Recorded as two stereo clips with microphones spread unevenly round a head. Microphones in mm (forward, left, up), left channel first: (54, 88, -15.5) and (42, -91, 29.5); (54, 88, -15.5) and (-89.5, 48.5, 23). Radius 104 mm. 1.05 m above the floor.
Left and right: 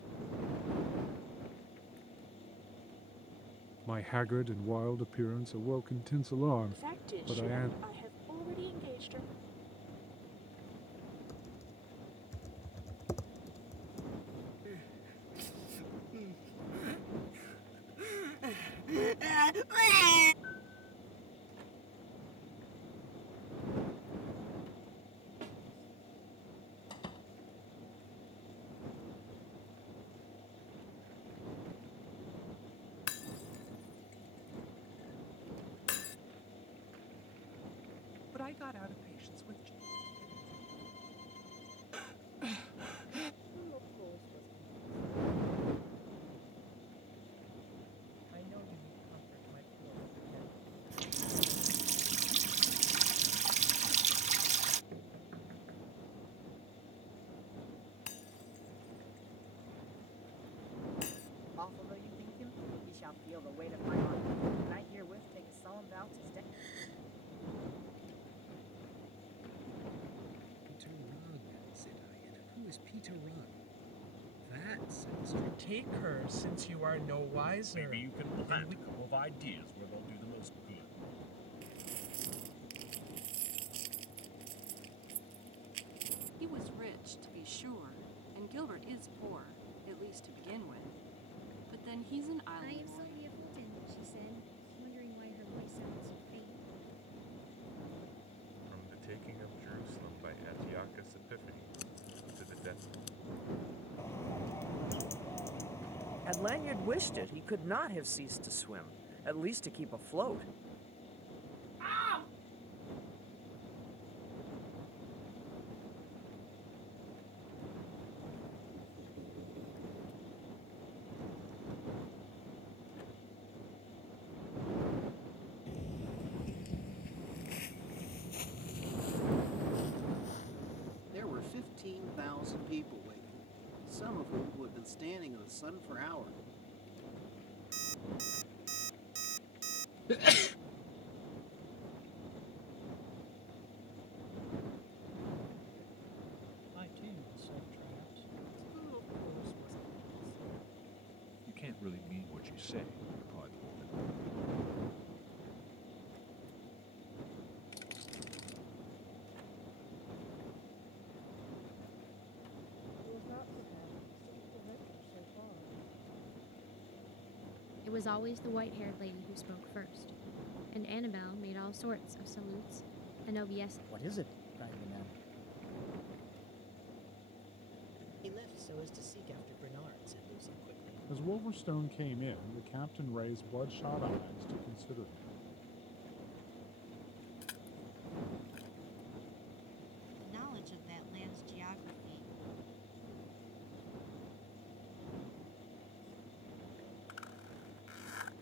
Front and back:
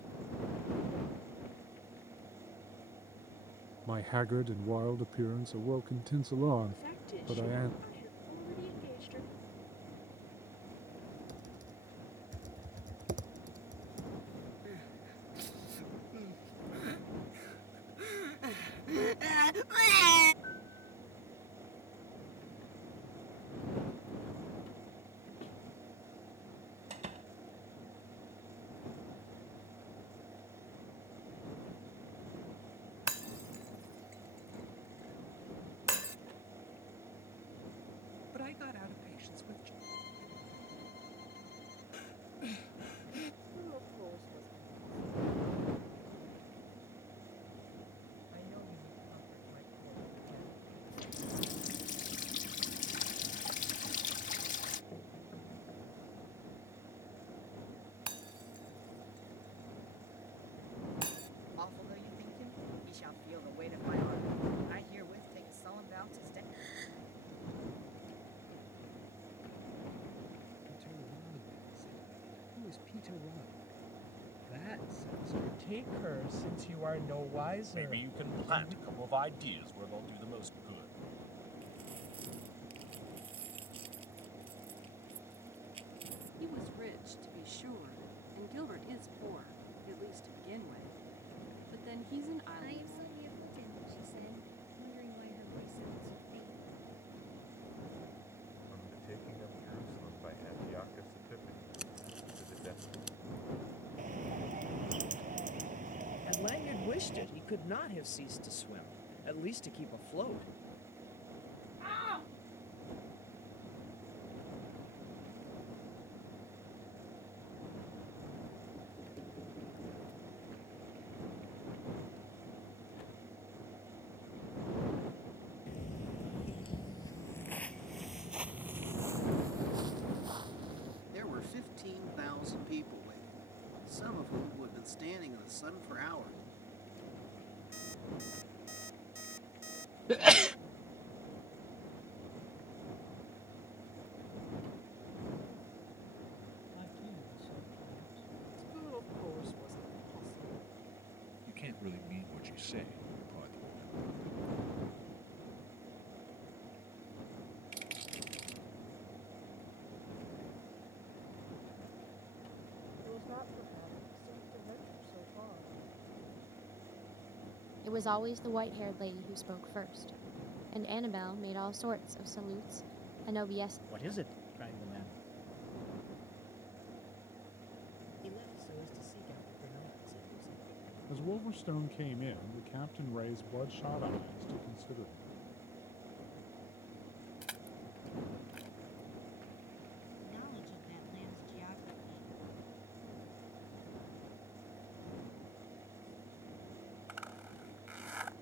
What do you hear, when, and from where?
3.9 s a man speaking: 135° left
6.7 s a woman speaking: 25° right
11.3 s typing on a keyboard: 165° left
14.7 s crying: 145° right
20.4 s a piano: 85° left
25.4 s a snare drum: 40° right
26.9 s a door slam: 160° left
33.1 s breaking glass: 125° left
38.3 s a woman speaking: 175° left
39.8 s a violin: 35° left
41.9 s breathing: 5° right
43.4 s a woman speaking: 145° left
48.3 s a woman speaking: 140° right
50.9 s a running tap: 40° right
54.9 s knocking: 60° right
58.1 s breaking glass: 150° left
61.6 s a man speaking: 175° right
66.5 s a gasp: 150° right
70.7 s a man speaking: 80° right
75.6 s a woman speaking: 85° right
77.8 s a man speaking: 140° left
81.6 s keys jangling: 100° right
86.4 s a woman speaking: 120° right
92.6 s a woman speaking: 135° right
98.7 s a man speaking: 70° right
101.7 s a bird: 110° left
104.0 s a bird: 165° left
106.3 s a woman speaking: 10° right
111.8 s a shout: 95° right
118.7 s knocking: 60° right
125.7 s footsteps: 30° left; by 131.0 s 155° left
131.1 s a man speaking: 160° right
137.7 s an alarm clock: 90° right
140.1 s a sneeze: 105° left
146.7 s a man speaking: 50° right
148.6 s a woman speaking: 100° left
151.5 s a man speaking: 175° left
157.7 s a rattle: 165° left
163.0 s a woman speaking: 150° left
167.8 s a woman speaking: 130° left
173.9 s a man speaking: 70° left
178.2 s a man speaking: 40° right
181.1 s a man speaking: 40° left
187.4 s crushing: 115° left
190.2 s a woman speaking: 45° right
197.1 s a zipper: 120° left